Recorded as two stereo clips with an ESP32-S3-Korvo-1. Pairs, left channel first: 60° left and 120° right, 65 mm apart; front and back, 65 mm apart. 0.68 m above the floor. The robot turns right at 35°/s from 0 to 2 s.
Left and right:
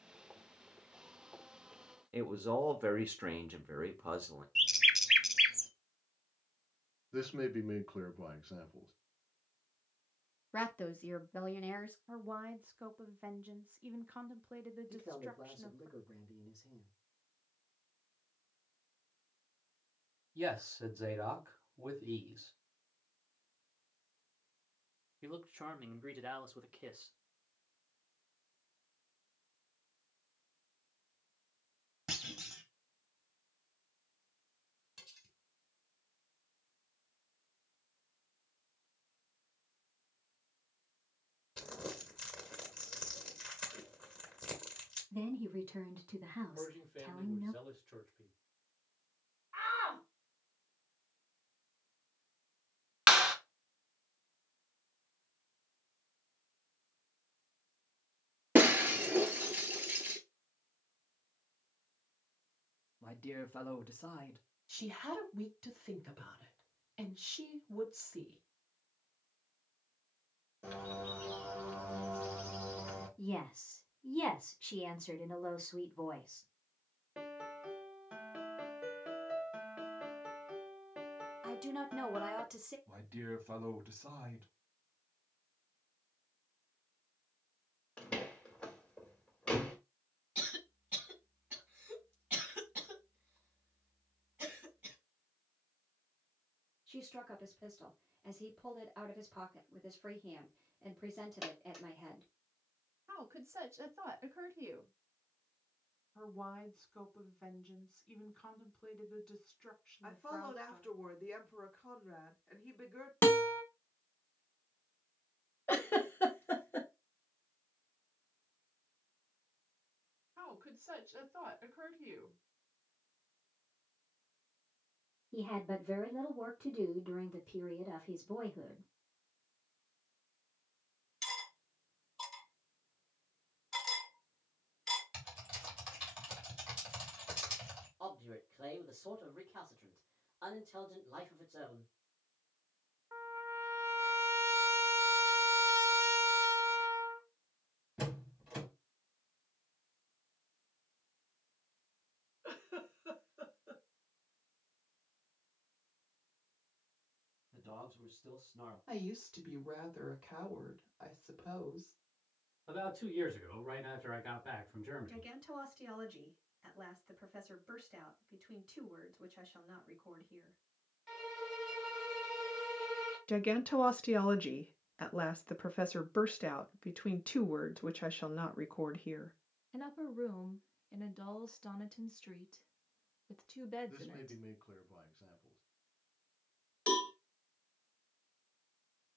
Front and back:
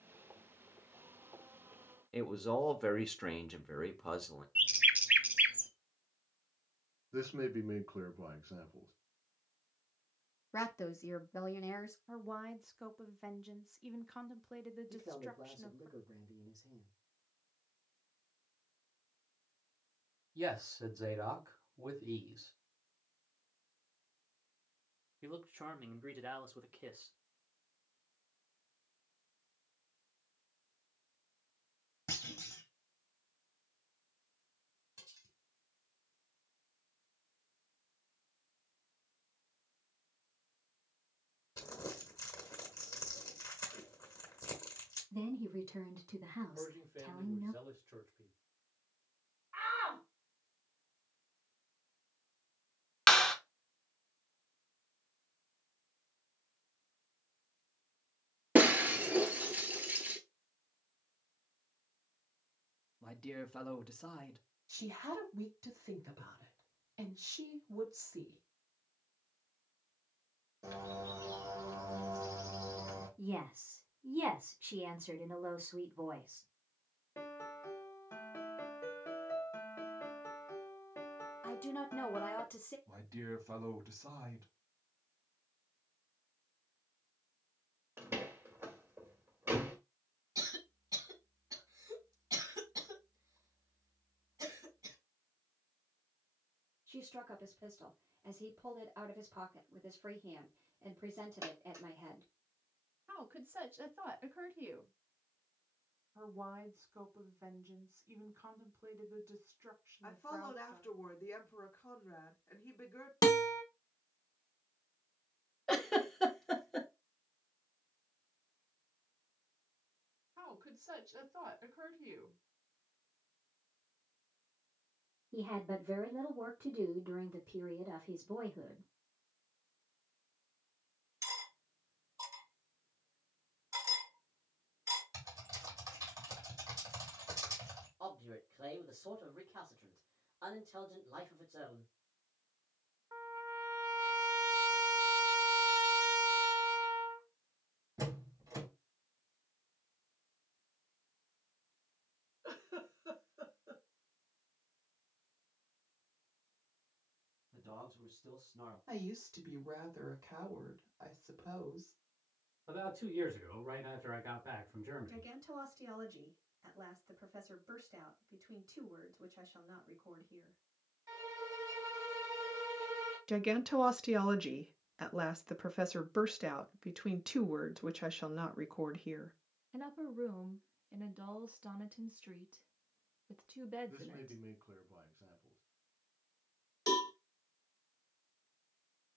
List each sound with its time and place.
2.1 s a man speaking: 75° right, 0.7 m
4.5 s a bird: 160° left, 0.5 m
7.1 s a man speaking: 160° left, 1.3 m
10.5 s a woman speaking: 5° left, 0.6 m
12.1 s a woman speaking: 95° right, 0.6 m
14.9 s a man speaking: 165° left, 4 m
20.4 s a man speaking: 170° right, 1.7 m
25.2 s a man speaking: 160° right, 0.8 m
32.1 s a clunk: 40° right, 1.0 m
35.0 s cutlery clinking: 155° left, 3 m
41.6 s crumpling: 20° right, 1.3 m
45.1 s a woman speaking: 170° right, 1.8 m
46.5 s a man speaking: 150° left, 2 m
49.5 s a shout: 155° right, 1.0 m
53.1 s a clap: 65° right, 0.7 m
58.5 s breaking glass: 155° right, 0.7 m
63.0 s a man speaking: 60° left, 0.7 m
64.7 s a woman speaking: 165° left, 3.5 m
70.6 s a bird: straight behind, 3.5 m
73.2 s a woman speaking: 130° left, 1.6 m
77.2 s a piano: 45° right, 0.9 m
81.4 s a woman speaking: 40° right, 1.5 m
82.9 s a man speaking: 175° right, 1.9 m
88.0 s a door slam: 135° left, 1.3 m
90.3 s a cough: 175° left, 4 m
96.9 s a woman speaking: 155° left, 1.4 m
101.4 s a dropped coin: 155° left, 2 m
103.1 s a woman speaking: 135° right, 0.9 m
106.2 s a woman speaking: 145° left, 2 m
110.0 s a woman speaking: straight ahead, 1.3 m
113.2 s a guitar: 5° left, 0.9 m
115.7 s a giggle: 75° left, 1.0 m
120.4 s a woman speaking: 175° right, 1.7 m
125.3 s a woman speaking: 155° left, 1.6 m
131.2 s cutlery clinking: 145° left, 1.1 m
135.1 s typing on a keyboard: 165° left, 3 m
138.0 s a man speaking: 175° left, 1.9 m
143.1 s a trumpet: 175° right, 1.1 m
148.0 s a door slam: 165° left, 3.5 m
152.4 s a giggle: 175° right, 2.5 m
157.5 s a man speaking: straight behind, 3 m
158.9 s a woman speaking: 170° left, 2.5 m
162.7 s a man speaking: 160° left, 2.5 m
165.1 s a woman speaking: 160° left, 4 m
171.1 s a violin: 150° left, 1.6 m
173.3 s a woman speaking: 105° left, 0.5 m
179.7 s a woman speaking: 130° left, 0.7 m
183.9 s a man speaking: 135° left, 1.7 m
186.9 s a cowbell: 10° right, 1.3 m